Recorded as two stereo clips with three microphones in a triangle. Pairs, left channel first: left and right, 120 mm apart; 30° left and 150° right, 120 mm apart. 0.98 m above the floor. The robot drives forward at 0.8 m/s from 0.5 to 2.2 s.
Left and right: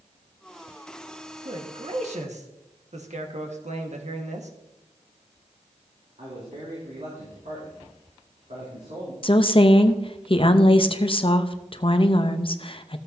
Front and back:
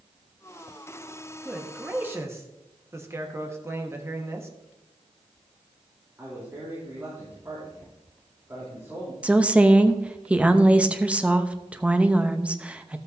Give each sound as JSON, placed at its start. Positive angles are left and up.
{"t": 1.4, "sound": "a man speaking", "azimuth_deg": -60, "distance_m": 1.6}
{"t": 6.2, "sound": "a man speaking", "azimuth_deg": -85, "distance_m": 3.5}
{"t": 9.2, "sound": "a woman speaking", "azimuth_deg": 130, "distance_m": 0.7}